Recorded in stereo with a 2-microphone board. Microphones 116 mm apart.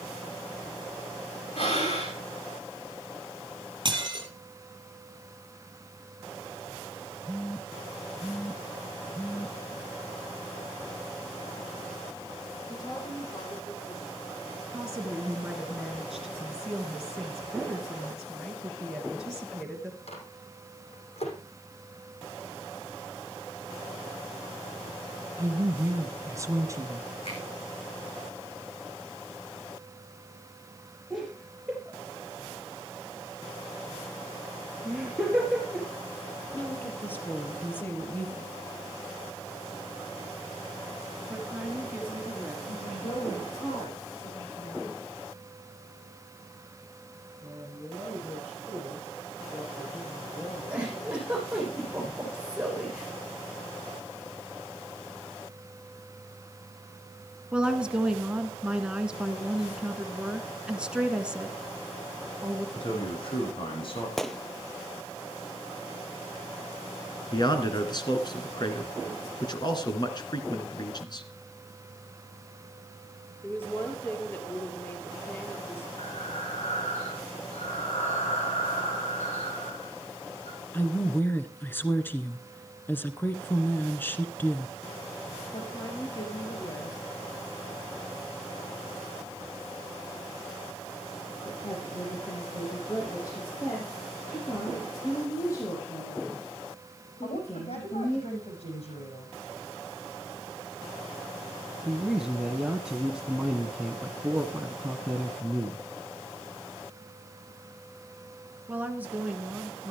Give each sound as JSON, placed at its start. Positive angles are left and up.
{"t": 1.6, "sound": "breathing", "side_deg": 60, "distance_m": 5.0}
{"t": 3.9, "sound": "dishes clattering", "side_deg": -40, "distance_m": 2.5}
{"t": 7.3, "sound": "a phone buzzing", "side_deg": 0, "distance_m": 0.8}
{"t": 12.7, "sound": "a woman speaking", "side_deg": 35, "distance_m": 8.5}
{"t": 14.7, "sound": "a woman speaking", "side_deg": -5, "distance_m": 2.5}
{"t": 20.1, "sound": "a microwave", "side_deg": 70, "distance_m": 6.0}
{"t": 25.4, "sound": "a woman speaking", "side_deg": -30, "distance_m": 1.2}
{"t": 27.2, "sound": "a finger snap", "side_deg": 60, "distance_m": 9.0}
{"t": 31.1, "sound": "laughter", "side_deg": -5, "distance_m": 4.5}
{"t": 36.5, "sound": "a woman speaking", "side_deg": 20, "distance_m": 4.5}
{"t": 41.3, "sound": "a woman speaking", "side_deg": -20, "distance_m": 3.0}
{"t": 42.7, "sound": "a woman speaking", "side_deg": 30, "distance_m": 7.5}
{"t": 47.4, "sound": "a man speaking", "side_deg": 15, "distance_m": 8.0}
{"t": 50.7, "sound": "a giggle", "side_deg": -10, "distance_m": 8.0}
{"t": 57.5, "sound": "a woman speaking", "side_deg": -10, "distance_m": 1.9}
{"t": 62.8, "sound": "a man speaking", "side_deg": 50, "distance_m": 7.0}
{"t": 64.2, "sound": "a gunshot", "side_deg": 5, "distance_m": 0.6}
{"t": 67.3, "sound": "a man speaking", "side_deg": 40, "distance_m": 2.5}
{"t": 73.4, "sound": "a woman speaking", "side_deg": 20, "distance_m": 3.5}
{"t": 76.0, "sound": "breathing", "side_deg": 75, "distance_m": 4.5}
{"t": 80.7, "sound": "a woman speaking", "side_deg": 20, "distance_m": 1.5}
{"t": 85.5, "sound": "a woman speaking", "side_deg": 30, "distance_m": 3.5}
{"t": 91.5, "sound": "a woman speaking", "side_deg": 30, "distance_m": 5.0}
{"t": 97.2, "sound": "a woman speaking", "side_deg": 70, "distance_m": 7.0}
{"t": 101.8, "sound": "a man speaking", "side_deg": -10, "distance_m": 1.1}
{"t": 108.7, "sound": "a woman speaking", "side_deg": -15, "distance_m": 1.9}